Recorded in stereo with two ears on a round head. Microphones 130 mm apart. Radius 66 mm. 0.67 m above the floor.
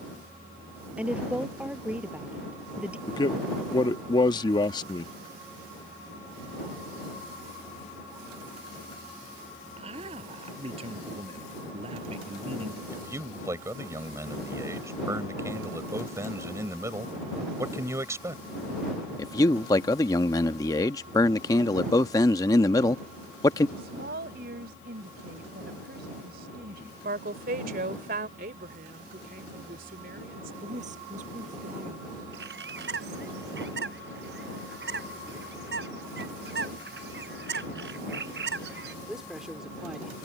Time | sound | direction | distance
1.0 | a woman speaking | 10° right (ahead or behind) | ?
3.1 | a man speaking | 30° left (ahead or behind) | ?
9.8 | a man speaking | 45° right (ahead or behind) | ?
12.9 | a man speaking | 20° right (ahead or behind) | ?
19.2 | a man speaking | 25° left (ahead or behind) | ?
23.8 | a woman speaking | 80° right | ?
27.0 | a woman speaking | 70° right (ahead or behind) | ?
28.4 | a woman speaking | 65° right (ahead or behind) | ?
30.6 | a woman speaking | 50° right (ahead or behind) | ?
32.3 | a bird | 80° right | ?
39.0 | a man speaking | 5° right (ahead or behind) | ?